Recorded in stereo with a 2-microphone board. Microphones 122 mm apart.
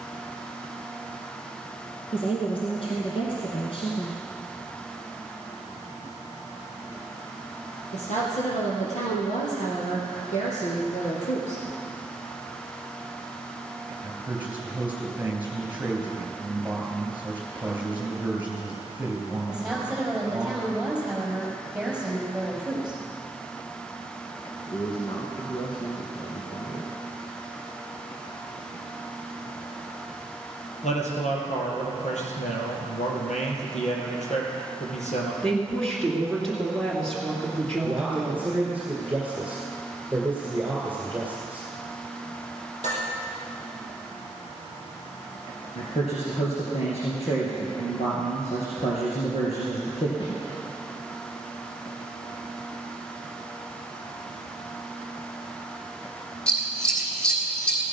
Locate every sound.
2.1 s a woman speaking: 50° left (ahead or behind), 1.8 m
7.9 s a woman speaking: 75° left (ahead or behind), 4 m
14.0 s a man speaking: 15° right (ahead or behind), 3.5 m
19.5 s a woman speaking: 10° right (ahead or behind), 5 m
24.7 s a man speaking: 40° left (ahead or behind), 1.8 m
30.8 s a man speaking: 75° left (ahead or behind), 3.5 m
35.4 s a woman speaking: 5° left (ahead or behind), 2.5 m
37.8 s a man speaking: 15° right (ahead or behind), 2 m
42.8 s dishes clattering: 75° left (ahead or behind), 4 m
45.8 s a man speaking: 60° left (ahead or behind), 3 m
50.2 s a snare drum: 45° left (ahead or behind), 5 m
56.5 s scissors: 10° left (ahead or behind), 3 m